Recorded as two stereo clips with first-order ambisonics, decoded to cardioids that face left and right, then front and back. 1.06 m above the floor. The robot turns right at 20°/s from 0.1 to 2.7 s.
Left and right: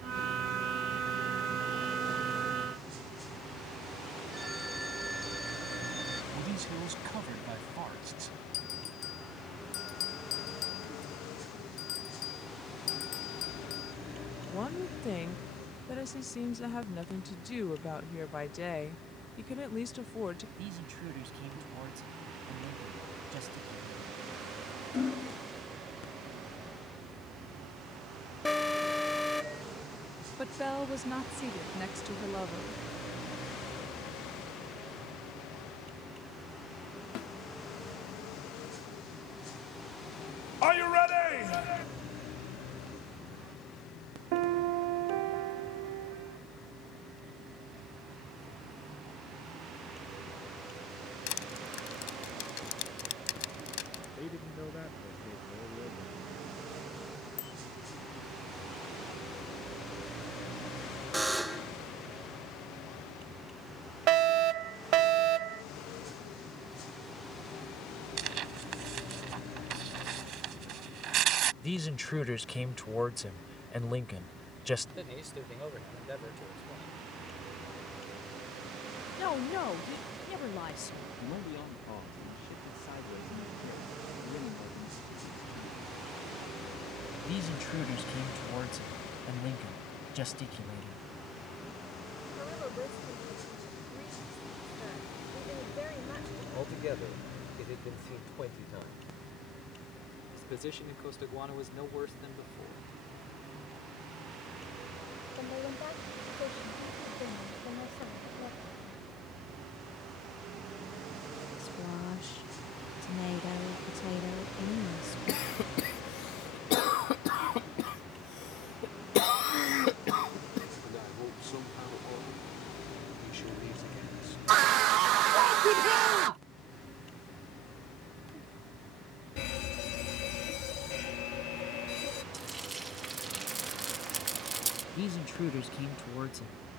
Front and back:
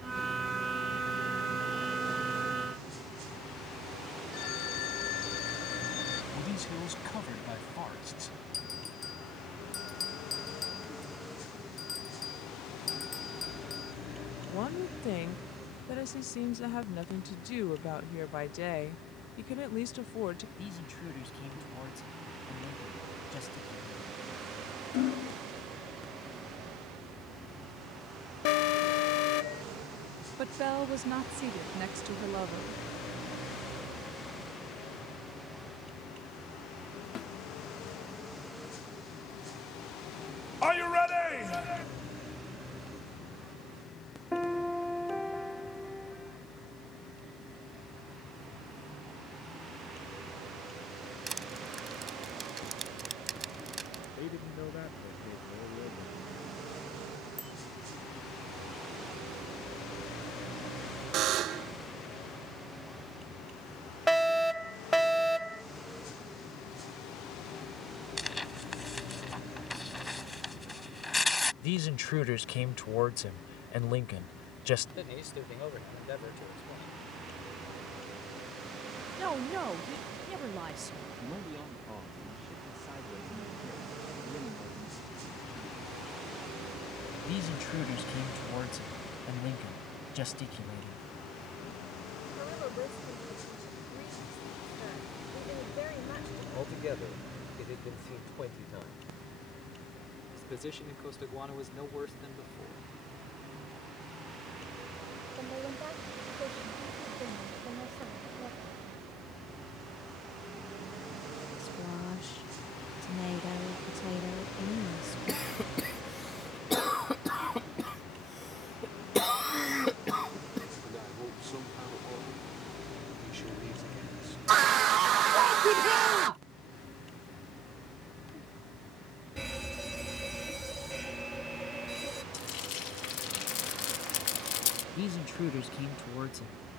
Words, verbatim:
Are these hills covered by forests? One would think that as he seems to have nothing to do about here by day, he could at least afford to... These intruders came towards him and made him just to kill him. But Belle was not seated next to her lover. Are you ready? They didn't know that. These intruders came towards him, and Lincoln just... Denise stooping over him endeavored to explain. No, no, he never lies, sir. You won't be on the pause and shifted sideways in the chair, grinning like this. These intruders came towards him, and Lincoln gesticulated. However, both conditions reached her, leaving very much to... Altogether, it had been seen twenty times. Position in Costaguana was no worse than before. When they went back to the position, the most squash, tomato, potato, onion And I hope somehow or other we shall meet again. These intruders came towards him,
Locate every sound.
4.3 s a phone ringing: 10° right
6.3 s a man speaking: 50° right
8.5 s a bell: 60° left
14.5 s a woman speaking: 20° left
20.6 s a man speaking: 60° right
24.9 s hammering: 20° left
28.4 s an alarm: 5° left
30.4 s a woman speaking: 175° right
37.1 s a snare drum: 55° left
40.6 s a shout: 80° left
44.3 s a piano: 85° right
51.3 s crushing: 105° left
54.2 s a man speaking: 5° left
57.4 s a bicycle bell: 90° left
61.1 s a buzzer: 170° right
64.1 s a fire alarm: 90° right
68.2 s tearing paper: 75° right
71.6 s a man speaking: 5° left
75.0 s a man speaking: 5° right
79.2 s a woman speaking: 115° left
81.2 s a man speaking: 95° left
87.2 s a man speaking: 40° left
92.3 s a woman speaking: 10° left
96.5 s a man speaking: 50° left
100.3 s a man speaking: 70° left
105.4 s a woman speaking: 115° left
111.6 s a woman speaking: 55° left
115.3 s a cough: 80° left
120.8 s a man speaking: 100° left
124.5 s a scream: 125° right
129.4 s a fire alarm: 95° left
132.3 s frying: 15° right
134.9 s a man speaking: 40° left